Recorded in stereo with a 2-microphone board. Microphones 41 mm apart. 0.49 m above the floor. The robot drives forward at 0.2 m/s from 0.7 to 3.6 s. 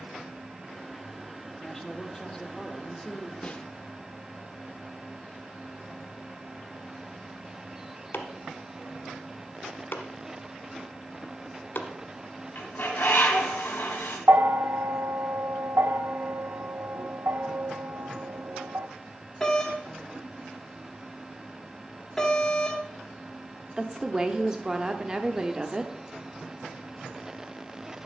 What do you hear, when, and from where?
1.6 s a man speaking: 10° left (ahead or behind), 1.1 m
3.4 s a snare drum: 25° left (ahead or behind), 0.5 m; by 3.6 s 30° left (ahead or behind), 0.5 m
8.1 s chopping: 60° left (ahead or behind), 1.2 m
12.6 s a bird: 50° left (ahead or behind), 2.5 m
14.3 s a bell: 80° right, 0.6 m
19.4 s a doorbell: 10° left (ahead or behind), 1.4 m
23.8 s a woman speaking: 20° right (ahead or behind), 0.7 m